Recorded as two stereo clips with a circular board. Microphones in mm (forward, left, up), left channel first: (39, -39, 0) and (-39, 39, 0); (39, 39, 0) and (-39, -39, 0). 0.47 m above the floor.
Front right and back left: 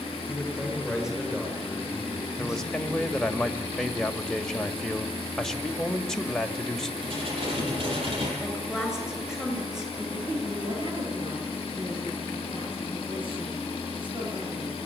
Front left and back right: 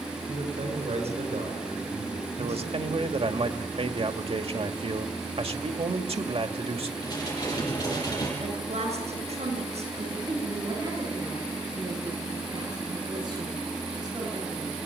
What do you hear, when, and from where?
0.3 s a man speaking: 140° right, 7 m
2.4 s a man speaking: 130° right, 1.8 m
7.0 s dishes clattering: 100° left, 9 m
8.4 s a woman speaking: 140° right, 8 m
10.1 s a woman speaking: straight behind, 9.5 m